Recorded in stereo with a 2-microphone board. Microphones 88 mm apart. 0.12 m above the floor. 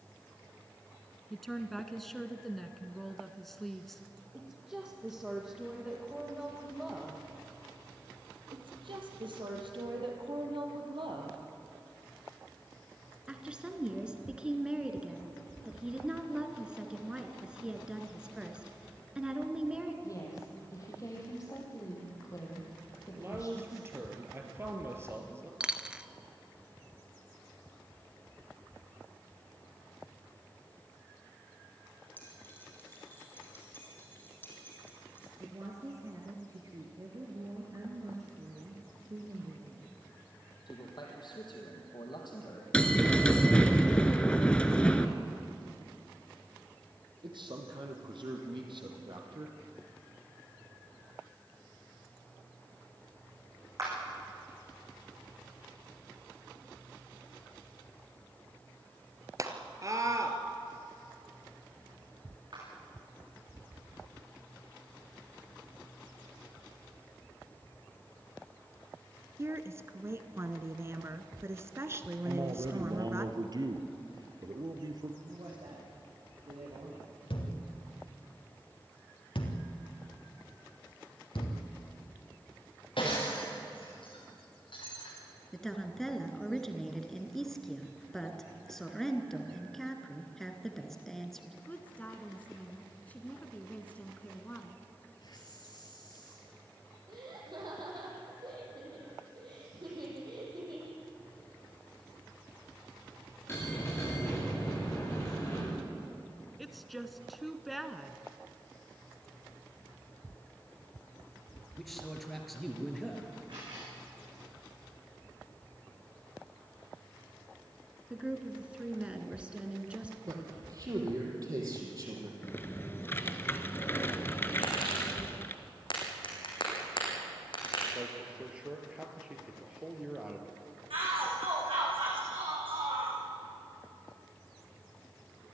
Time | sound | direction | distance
1.3 | a woman speaking | centre (ahead or behind) | 1.1 m
4.3 | a woman speaking | 15° right (ahead or behind) | 3.5 m
8.5 | a woman speaking | 65° right (ahead or behind) | 4 m
13.3 | a woman speaking | 10° right (ahead or behind) | 2.0 m
20.0 | a woman speaking | 40° left (ahead or behind) | 5.5 m
23.1 | a man speaking | 30° right (ahead or behind) | 3 m
25.6 | a dropped coin | 10° right (ahead or behind) | 0.8 m
32.2 | keys jangling | 20° left (ahead or behind) | 4.5 m
35.4 | a woman speaking | 40° right (ahead or behind) | 2.5 m
40.7 | a man speaking | 60° left (ahead or behind) | 4 m
42.7 | a bell | 15° left (ahead or behind) | 1.2 m
47.2 | a man speaking | 65° right (ahead or behind) | 3.5 m
53.8 | a clap | 35° right (ahead or behind) | 8 m
59.4 | a scream | 40° right (ahead or behind) | 2 m
62.5 | a clap | 60° right (ahead or behind) | 8.5 m
69.4 | a woman speaking | 30° right (ahead or behind) | 1.2 m
72.2 | a man speaking | 50° right (ahead or behind) | 2 m
75.2 | a man speaking | 65° right (ahead or behind) | 4.5 m
77.3 | a thud | 75° left (ahead or behind) | 3.5 m
83.0 | breaking glass | 75° left (ahead or behind) | 9 m
85.5 | a woman speaking | 5° left (ahead or behind) | 1.9 m
91.6 | a woman speaking | 15° left (ahead or behind) | 1.4 m
95.2 | a hiss | 55° left (ahead or behind) | 3 m
97.1 | laughter | 55° right (ahead or behind) | 6 m
103.5 | a bell | 25° left (ahead or behind) | 10 m
106.6 | a woman speaking | centre (ahead or behind) | 1.1 m
111.8 | a man speaking | centre (ahead or behind) | 2.5 m
113.5 | a camera shutter | 65° right (ahead or behind) | 10 m
118.1 | a woman speaking | 15° right (ahead or behind) | 1.7 m
120.3 | a man speaking | 40° right (ahead or behind) | 4.5 m
122.4 | typing on a keyboard | 25° left (ahead or behind) | 0.9 m
124.5 | tapping | 70° left (ahead or behind) | 5.5 m
128.0 | a man speaking | 15° right (ahead or behind) | 2.5 m
130.9 | a shout | 80° right | 7.5 m